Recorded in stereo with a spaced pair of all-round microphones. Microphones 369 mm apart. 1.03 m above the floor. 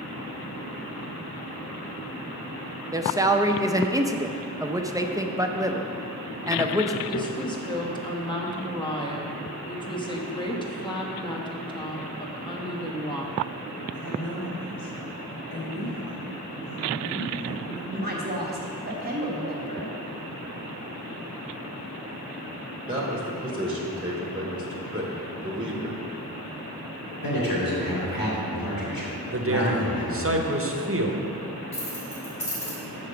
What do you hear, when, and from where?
2.9 s a man speaking: 10° right (ahead or behind), 0.5 m
7.1 s a woman speaking: 10° left (ahead or behind), 1.2 m
13.9 s a woman speaking: 65° left (ahead or behind), 3 m
17.9 s a woman speaking: 25° right (ahead or behind), 1.2 m
22.9 s a man speaking: 10° right (ahead or behind), 1.1 m
27.2 s a man speaking: 65° left (ahead or behind), 3 m
29.3 s a man speaking: 35° right (ahead or behind), 0.9 m
31.7 s keys jangling: 85° left, 2.5 m